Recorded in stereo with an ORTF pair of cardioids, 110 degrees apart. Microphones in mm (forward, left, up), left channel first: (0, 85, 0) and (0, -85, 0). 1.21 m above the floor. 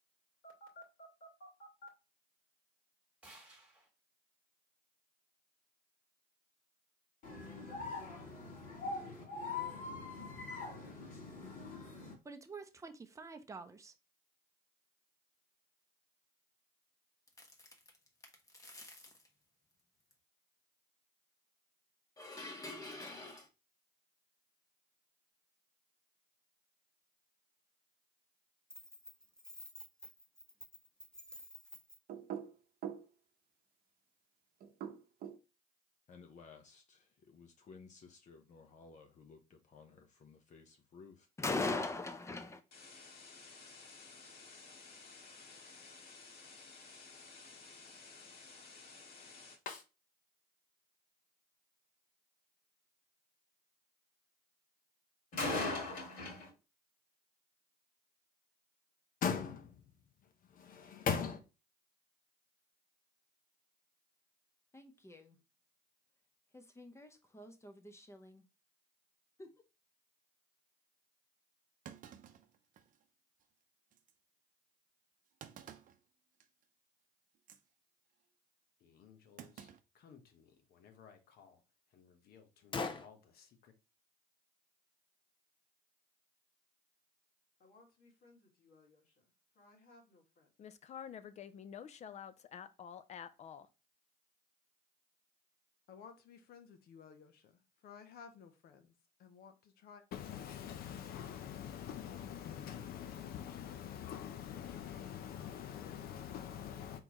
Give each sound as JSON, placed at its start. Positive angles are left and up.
{"t": 0.4, "sound": "a phone buzzing", "azimuth_deg": 65, "distance_m": 2.5}
{"t": 3.2, "sound": "a gunshot", "azimuth_deg": -10, "distance_m": 1.6}
{"t": 7.2, "sound": "a scream", "azimuth_deg": 55, "distance_m": 3.0}
{"t": 12.2, "sound": "a woman speaking", "azimuth_deg": -20, "distance_m": 0.6}
{"t": 17.3, "sound": "a crack", "azimuth_deg": 20, "distance_m": 1.2}
{"t": 22.2, "sound": "dishes clattering", "azimuth_deg": 20, "distance_m": 1.3}
{"t": 28.7, "sound": "keys jangling", "azimuth_deg": 5, "distance_m": 1.6}
{"t": 32.1, "sound": "knocking", "azimuth_deg": -65, "distance_m": 0.8}
{"t": 36.1, "sound": "a man speaking", "azimuth_deg": 45, "distance_m": 0.9}
{"t": 41.4, "sound": "a door slam", "azimuth_deg": 15, "distance_m": 0.6}
{"t": 42.7, "sound": "a hiss", "azimuth_deg": 70, "distance_m": 1.6}
{"t": 49.7, "sound": "a snare drum", "azimuth_deg": 55, "distance_m": 0.9}
{"t": 55.3, "sound": "a door slam", "azimuth_deg": 60, "distance_m": 2.5}
{"t": 59.2, "sound": "a door slam", "azimuth_deg": 55, "distance_m": 0.9}
{"t": 64.7, "sound": "a woman speaking", "azimuth_deg": 15, "distance_m": 0.8}
{"t": 69.4, "sound": "a giggle", "azimuth_deg": 20, "distance_m": 0.7}
{"t": 71.8, "sound": "a clunk", "azimuth_deg": -50, "distance_m": 0.6}
{"t": 78.8, "sound": "a man speaking", "azimuth_deg": 65, "distance_m": 1.1}
{"t": 82.7, "sound": "a gunshot", "azimuth_deg": 30, "distance_m": 0.6}
{"t": 87.6, "sound": "a woman speaking", "azimuth_deg": 60, "distance_m": 2.5}
{"t": 90.6, "sound": "a woman speaking", "azimuth_deg": 45, "distance_m": 0.6}
{"t": 95.9, "sound": "a woman speaking", "azimuth_deg": 70, "distance_m": 0.9}
{"t": 100.1, "sound": "hammering", "azimuth_deg": 65, "distance_m": 0.6}